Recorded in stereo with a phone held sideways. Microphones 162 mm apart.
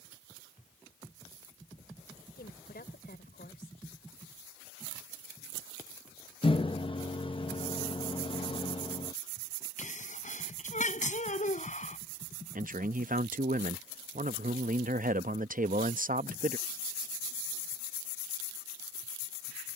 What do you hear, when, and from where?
2.4 s a woman speaking: 75° left (ahead or behind)
6.4 s a microwave: 30° left (ahead or behind)
9.8 s a sneeze: 50° left (ahead or behind)
12.6 s a man speaking: 60° right (ahead or behind)